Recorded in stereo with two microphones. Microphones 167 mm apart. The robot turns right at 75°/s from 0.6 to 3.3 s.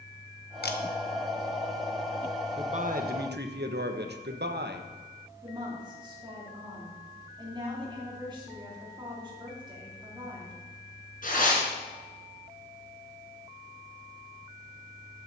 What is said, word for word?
Goodbye, Dmitri Fyodorovitch, goodbye. The months sped on, and now the anniversary of her father's birthday arrived.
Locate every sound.
0.6 s a camera shutter: 65° left (ahead or behind), 1.2 m; by 0.8 s 75° left (ahead or behind), 1.2 m
2.6 s a man speaking: 150° right, 1.1 m; by 4.9 s 95° right, 1.1 m
5.4 s a woman speaking: 25° right (ahead or behind), 3.5 m
11.2 s tearing paper: 50° left (ahead or behind), 3.5 m